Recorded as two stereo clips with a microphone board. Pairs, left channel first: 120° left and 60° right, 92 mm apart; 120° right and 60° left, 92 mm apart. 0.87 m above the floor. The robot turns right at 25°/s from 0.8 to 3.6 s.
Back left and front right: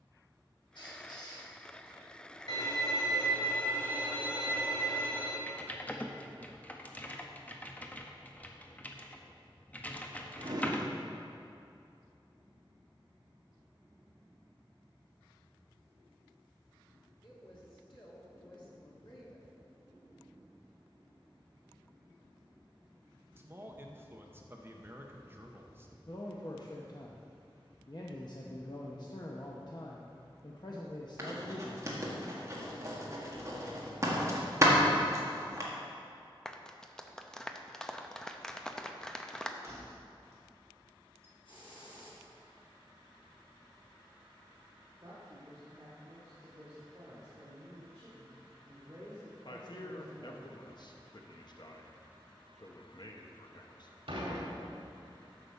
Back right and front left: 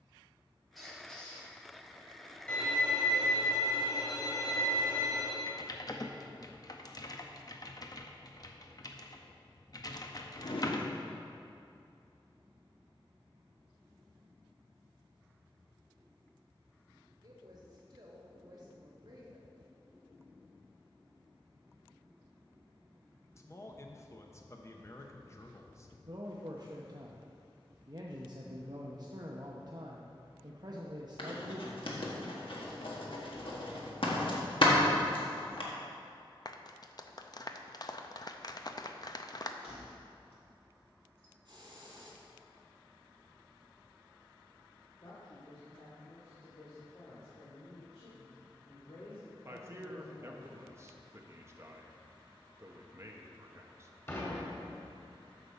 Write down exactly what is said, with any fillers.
It was still the voice of a raven. Small influence of the American journals. But only for a short time. The Yankees had been going stern all the time, and presently a slight breeze. Shopkeepers and carpenters took their supplies for the need of chickens and raised the price. I fear, nevertheless, that he's dying, though it may, perhaps.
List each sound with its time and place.
0.8 s a squeak: 150° left, 2.5 m; by 1.5 s 170° left, 2.5 m
2.5 s a violin: 160° left, 1.8 m; by 5.4 s 170° right, 1.8 m
5.5 s typing on a keyboard: 170° right, 0.7 m
10.4 s a drawer: 100° right, 0.8 m
17.2 s a woman speaking: 100° left, 2 m
23.4 s a man speaking: 100° right, 0.9 m
26.1 s a man speaking: 90° left, 0.8 m
31.2 s writing: 115° right, 1.5 m
36.5 s a clap: 160° right, 0.5 m
39.6 s keys jangling: 120° right, 2.0 m
41.5 s a hiss: 100° left, 3 m
45.0 s a woman speaking: 115° right, 2 m
49.5 s a man speaking: 110° left, 0.9 m
54.1 s dishes clattering: 60° right, 2.0 m